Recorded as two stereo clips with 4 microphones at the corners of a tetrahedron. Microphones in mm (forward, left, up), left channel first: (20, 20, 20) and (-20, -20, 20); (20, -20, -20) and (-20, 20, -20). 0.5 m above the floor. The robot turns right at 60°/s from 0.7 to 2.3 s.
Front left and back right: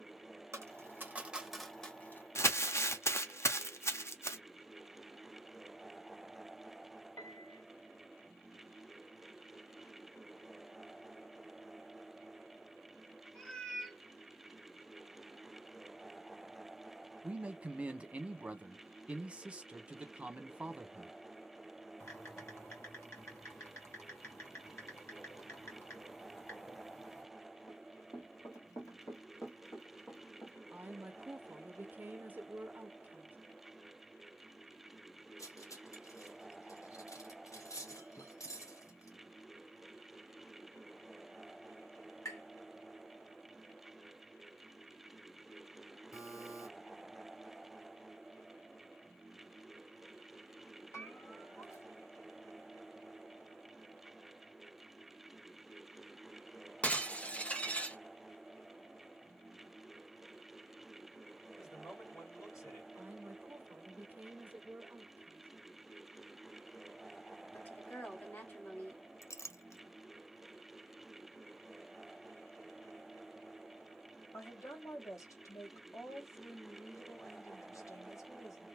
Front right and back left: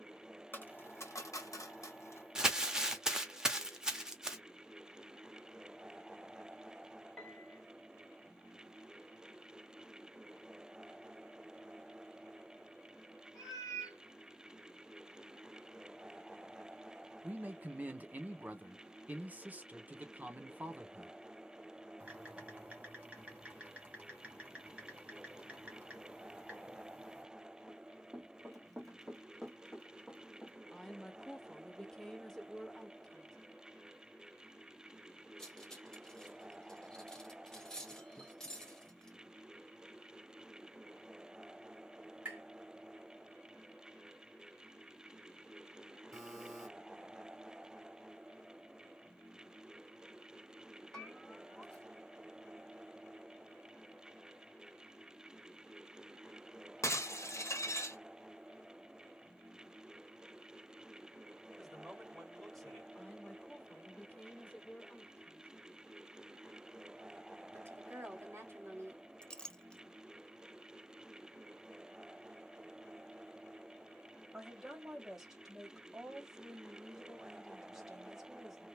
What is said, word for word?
We may commend any brother, any sister to the common fatherhood. I and my poor father became, as it were, outcasts. Girl, the matrimony. I have done my best to make all three real and interesting as well as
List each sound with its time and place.
0.5 s a dropped coin: 95° right, 1.1 m; by 2.2 s 5° right, 1.1 m
2.4 s crumpling: 60° left, 0.8 m
7.2 s a piano: 25° left, 1.0 m
13.3 s a cat meowing: 35° right, 1.1 m
17.2 s a man speaking: 170° left, 0.9 m
22.0 s typing on a keyboard: 70° left, 2.5 m
27.7 s running footsteps: 55° left, 2 m; by 30.6 s 10° left, 1.4 m
30.7 s a woman speaking: 120° right, 1.0 m
35.4 s cutlery clinking: 35° left, 1.1 m
42.2 s tapping: 75° left, 1.7 m
46.1 s a buzzer: 40° left, 2.5 m
50.9 s a bell: 30° left, 1.8 m
56.8 s breaking glass: 20° right, 0.9 m
61.6 s a man speaking: 40° left, 2.5 m
63.0 s a woman speaking: 100° right, 1.4 m
67.5 s a woman speaking: 90° left, 2 m
69.2 s a clink: 30° left, 0.5 m
74.3 s a woman speaking: 55° left, 1.9 m